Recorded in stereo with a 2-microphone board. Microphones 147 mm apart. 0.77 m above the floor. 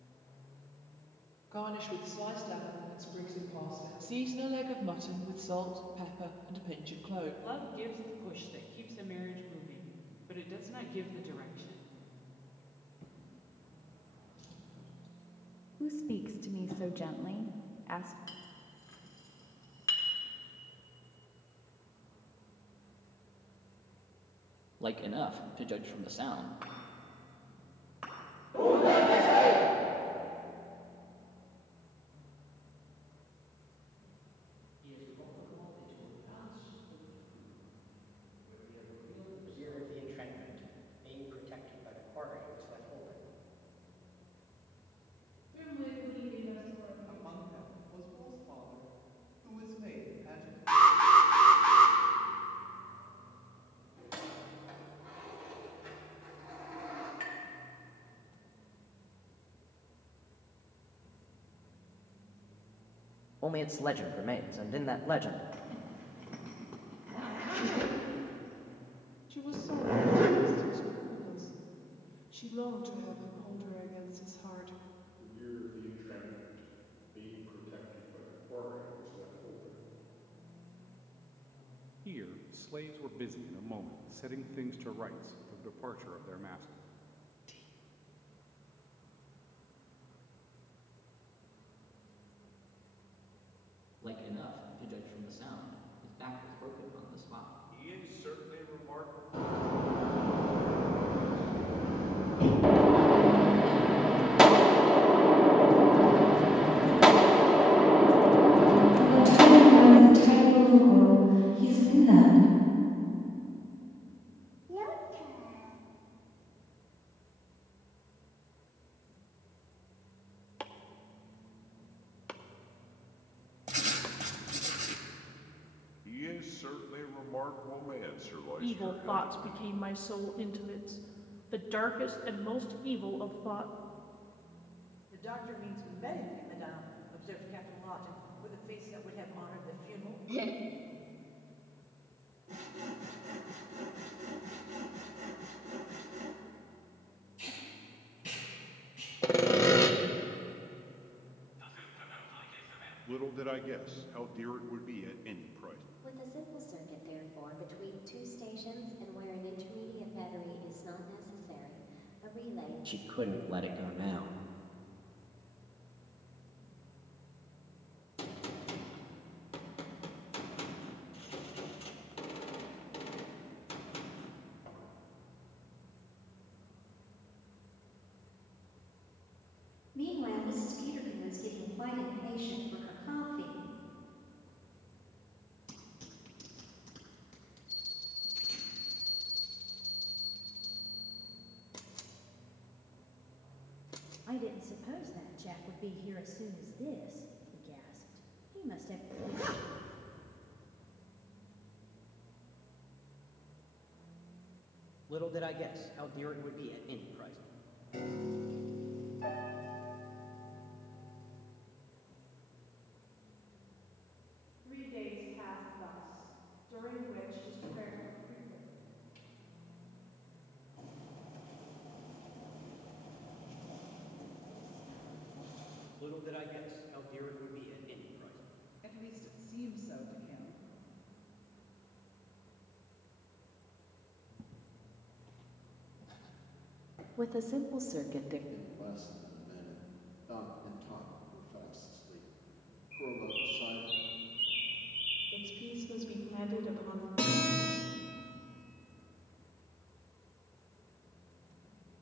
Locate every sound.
1.5 s a woman speaking: 25° left (ahead or behind), 1.8 m; by 3.9 s 75° left (ahead or behind), 3 m
4.0 s a woman speaking: 40° right (ahead or behind), 0.8 m
7.4 s a woman speaking: 15° left (ahead or behind), 1.4 m
13.0 s a drawer: 50° left (ahead or behind), 1.4 m
15.8 s a woman speaking: 15° left (ahead or behind), 0.7 m
18.3 s a clink: 25° left (ahead or behind), 1.4 m
24.8 s a man speaking: 40° right (ahead or behind), 0.6 m
26.6 s a chime: 10° right (ahead or behind), 3.5 m
28.5 s a shout: 40° left (ahead or behind), 1.7 m
34.8 s a man speaking: 75° left (ahead or behind), 3.5 m
39.4 s a man speaking: 10° right (ahead or behind), 3.5 m
45.5 s a woman speaking: 75° left (ahead or behind), 4.5 m
47.1 s a woman speaking: 5° right (ahead or behind), 5 m
50.7 s an alarm: 10° left (ahead or behind), 1.8 m
54.0 s keys jangling: 15° right (ahead or behind), 3.5 m
57.2 s tapping: 55° left (ahead or behind), 1.8 m
63.4 s a man speaking: 15° left (ahead or behind), 0.6 m
65.5 s a zipper: 15° right (ahead or behind), 1.7 m
69.3 s a woman speaking: 40° left (ahead or behind), 1.4 m
75.2 s a man speaking: 25° left (ahead or behind), 3 m
82.0 s a man speaking: 15° right (ahead or behind), 0.5 m
87.5 s whispering: 50° left (ahead or behind), 0.9 m
94.0 s a man speaking: 25° right (ahead or behind), 1.9 m
97.7 s a man speaking: 15° left (ahead or behind), 2.5 m
99.3 s a door slam: 50° left (ahead or behind), 4 m
102.6 s a gunshot: 5° right (ahead or behind), 0.6 m
109.0 s a woman speaking: 55° left (ahead or behind), 3.5 m
114.7 s a child speaking: 15° right (ahead or behind), 1.8 m
120.6 s chopping: 10° left (ahead or behind), 0.6 m
123.7 s writing: 50° right (ahead or behind), 0.8 m
126.0 s a man speaking: 20° left (ahead or behind), 0.8 m
128.6 s a woman speaking: 10° left (ahead or behind), 0.8 m
135.1 s a woman speaking: 20° left (ahead or behind), 2 m
140.3 s laughter: 20° right (ahead or behind), 1.0 m
142.5 s sawing: 55° right (ahead or behind), 0.8 m
147.4 s tape being pulled: 60° left (ahead or behind), 4.5 m
149.2 s sawing: 20° left (ahead or behind), 0.7 m
151.6 s whispering: 10° left (ahead or behind), 1.7 m
153.1 s a man speaking: 5° right (ahead or behind), 0.6 m
156.0 s a woman speaking: 25° left (ahead or behind), 1.9 m
162.8 s a man speaking: 35° right (ahead or behind), 0.8 m
168.2 s a gunshot: 40° left (ahead or behind), 0.9 m
174.6 s knocking: 70° left (ahead or behind), 2.5 m
179.9 s a woman speaking: 70° left (ahead or behind), 1.7 m
185.7 s tearing paper: 60° left (ahead or behind), 2.5 m
187.7 s a bell: 65° left (ahead or behind), 2 m
191.7 s a camera shutter: 25° left (ahead or behind), 0.7 m
194.3 s a woman speaking: 20° right (ahead or behind), 0.7 m
199.1 s a zipper: 15° right (ahead or behind), 1.0 m
205.1 s a man speaking: 25° left (ahead or behind), 0.7 m
207.9 s a piano: 75° left (ahead or behind), 1.3 m
214.7 s a woman speaking: 35° left (ahead or behind), 2 m
217.6 s a cupboard door: 80° left, 3 m
220.8 s boiling: 75° left (ahead or behind), 2.5 m
226.0 s a man speaking: 75° left (ahead or behind), 1.8 m
228.8 s a woman speaking: 70° left (ahead or behind), 1.1 m
234.4 s footsteps: 50° right (ahead or behind), 1.3 m; by 237.1 s 45° left (ahead or behind), 2.5 m
237.2 s a woman speaking: 20° right (ahead or behind), 0.9 m
238.5 s a man speaking: 55° left (ahead or behind), 2 m
242.9 s a bird: 75° left (ahead or behind), 4 m
245.3 s a woman speaking: 65° left (ahead or behind), 2.5 m
247.2 s a guitar: 15° left (ahead or behind), 4 m